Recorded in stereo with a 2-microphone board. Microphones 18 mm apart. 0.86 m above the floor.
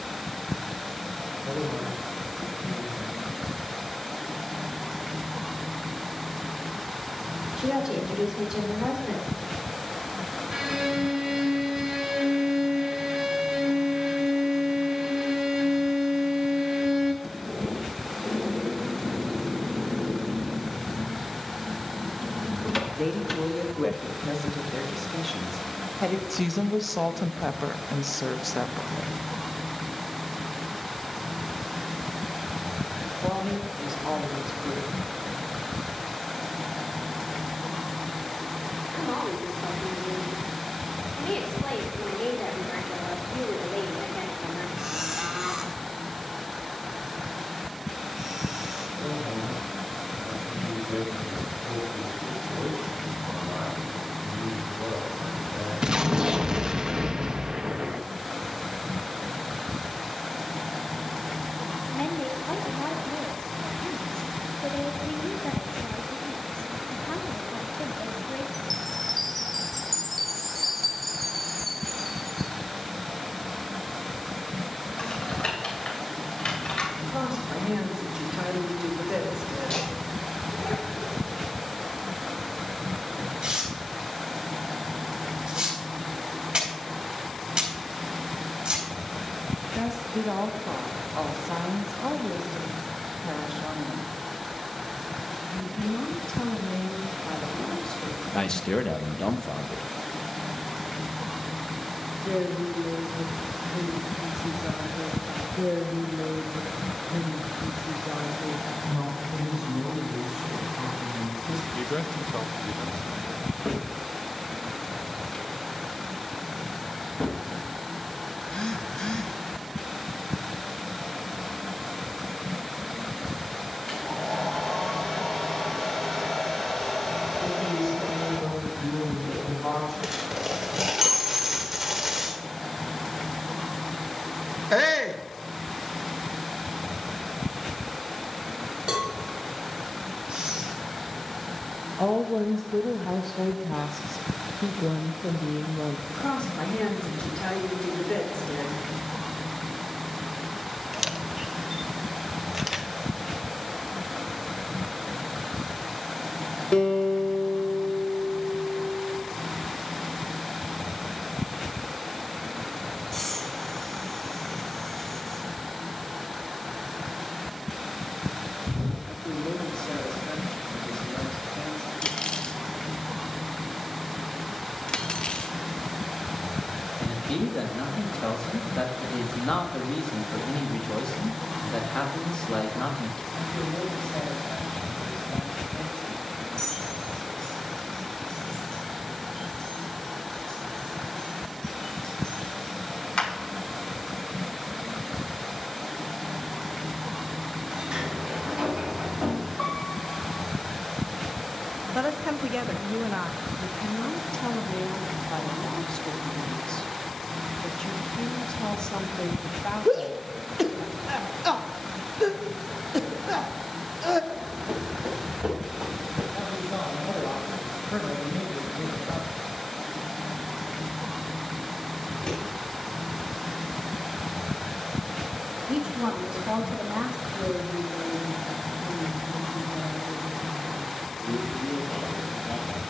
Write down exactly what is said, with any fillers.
Would you like to introduce me to her husband? Lady Julia Griffith presented their discussions, had it seasoned with salt and pepper, and served separately. Quality is always good. I'm always insulting the lady. I may explain that my name doesn't very well if you were the lady I met at the night. Well, Holmes, I see you've taken your hopeless situation all right, but you need as well bring it back. Men made quite a lot of noise with their hands, for they were cleaning guns like the geese, and pounding upon timbers greatly. Crossed my hands that you tied me to the bedstead. Thus did all thought, all science, all wisdom perish on earth. You cannot tell a man by the broad stroke. I stared at him, dumbfounded. There he laid the penny pieces on his back. There he laid the penny pieces on his back. Well, it is no use your talking like this. He addressed himself to the unseen woman. Please stand don't move and watch it. Hey! All one's little household tasks keep one from being lonely. Crossed my hands and she tied me to the bedstead. After a moment's satisfaction with this last answer, can it be that nothing tells him that it is not a reason for any rejoicing, and that happiness lies not in... After a moment's satisfaction with this last answer, let us come together, you and I. You cannot tell a man by a lobster he eats, but you can tell something about him. Now he's on, another officer, colonel or major, is moving about. Each one was called to the mast. Where he laid the penny pieces on his hide. He was the real father, he got you.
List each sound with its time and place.
1.4 s a man speaking: 55° right (ahead or behind), 3.5 m; by 3.4 s 60° right (ahead or behind), 4.5 m
7.6 s a woman speaking: 30° right (ahead or behind), 3 m
10.5 s a violin: 30° right (ahead or behind), 1.1 m
17.2 s a sliding door: 10° left (ahead or behind), 1.2 m
22.9 s a woman speaking: 10° left (ahead or behind), 1.1 m
26.3 s a woman speaking: centre (ahead or behind), 0.6 m
33.0 s a woman speaking: 25° right (ahead or behind), 1.5 m
38.9 s a woman speaking: 60° left (ahead or behind), 3 m
44.8 s a squeak: 30° right (ahead or behind), 1.4 m
49.0 s a man speaking: 65° right (ahead or behind), 4.5 m
55.8 s an explosion: 40° right (ahead or behind), 0.7 m
61.9 s a woman speaking: 55° left (ahead or behind), 1.2 m
68.5 s a chime: 10° left (ahead or behind), 0.9 m
75.0 s typing on a keyboard: 60° left (ahead or behind), 2.5 m
77.0 s a woman speaking: 40° right (ahead or behind), 2.5 m
79.6 s laughter: 65° left (ahead or behind), 1.6 m
83.4 s tearing paper: 55° right (ahead or behind), 4.5 m
89.8 s a woman speaking: 10° right (ahead or behind), 1.2 m
95.5 s a woman speaking: 50° left (ahead or behind), 1.4 m
98.3 s a man speaking: 35° left (ahead or behind), 0.7 m
102.2 s a woman speaking: 25° right (ahead or behind), 1.1 m
105.6 s a woman speaking: 5° right (ahead or behind), 0.9 m
108.8 s a man speaking: 45° right (ahead or behind), 4.5 m
111.7 s a man speaking: 45° left (ahead or behind), 0.7 m
113.7 s a cupboard door: 40° left (ahead or behind), 1.1 m
118.4 s a phone buzzing: 55° left (ahead or behind), 2 m
123.8 s a hair dryer: 20° left (ahead or behind), 5 m
127.4 s a woman speaking: centre (ahead or behind), 5 m
130.0 s a dropped coin: 25° right (ahead or behind), 1.2 m
134.7 s a shout: centre (ahead or behind), 0.6 m
138.9 s a cowbell: 50° right (ahead or behind), 2.5 m
140.3 s breathing: 55° right (ahead or behind), 5.5 m
142.0 s a woman speaking: 10° left (ahead or behind), 0.6 m
146.1 s a woman speaking: 75° left (ahead or behind), 3 m
150.9 s a camera shutter: 15° right (ahead or behind), 0.6 m
156.7 s a guitar: 65° left (ahead or behind), 1.6 m
163.1 s breathing: 15° left (ahead or behind), 1.2 m
169.1 s a man speaking: 40° left (ahead or behind), 2.0 m
172.0 s cutlery clinking: 60° left (ahead or behind), 0.7 m
177.0 s a man speaking: 45° left (ahead or behind), 1.5 m
183.3 s a man speaking: 75° left (ahead or behind), 4.5 m
186.6 s keys jangling: 40° left (ahead or behind), 5.5 m
193.2 s a clap: 75° left (ahead or behind), 2 m
197.7 s a sliding door: 55° right (ahead or behind), 1.5 m
199.6 s a piano: 30° left (ahead or behind), 1.7 m
201.9 s a woman speaking: 30° right (ahead or behind), 0.6 m
203.6 s a woman speaking: 50° left (ahead or behind), 1.0 m
209.8 s a shout: 10° right (ahead or behind), 0.8 m
214.3 s running footsteps: 75° right (ahead or behind), 4 m; by 216.2 s 80° right, 5.5 m
216.3 s a man speaking: 35° left (ahead or behind), 1.3 m
222.1 s scissors: 50° left (ahead or behind), 5 m
225.7 s a woman speaking: 65° right (ahead or behind), 1.8 m
227.3 s a woman speaking: 45° left (ahead or behind), 1.4 m
231.2 s a man speaking: 55° left (ahead or behind), 2.5 m